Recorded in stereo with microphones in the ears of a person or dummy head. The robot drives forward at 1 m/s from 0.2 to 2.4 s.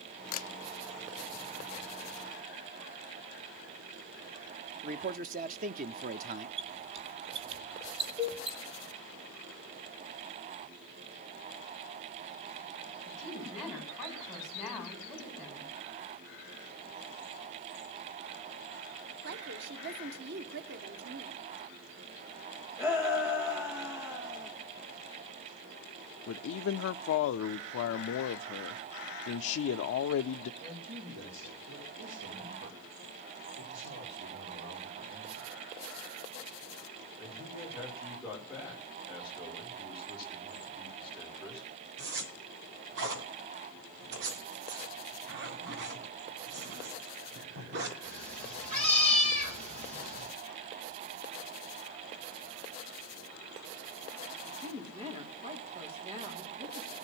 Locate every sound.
0.3 s a camera shutter: 45° left (ahead or behind), 0.6 m; by 0.5 s 35° left (ahead or behind), 0.7 m
4.8 s a man speaking: 50° right (ahead or behind), 0.6 m
6.6 s a squeak: 70° right (ahead or behind), 4.5 m
8.2 s a cowbell: 30° right (ahead or behind), 1.8 m
13.1 s a woman speaking: centre (ahead or behind), 7.5 m
19.2 s a woman speaking: 65° right (ahead or behind), 1.2 m
22.8 s a shout: 15° right (ahead or behind), 2 m
26.3 s a man speaking: 75° left (ahead or behind), 0.6 m
30.6 s a man speaking: 60° right (ahead or behind), 5 m
37.2 s a man speaking: 10° right (ahead or behind), 6 m
42.0 s a zipper: 65° right (ahead or behind), 3.5 m
48.0 s a cat meowing: 35° right (ahead or behind), 6 m
54.5 s a woman speaking: 30° right (ahead or behind), 3.5 m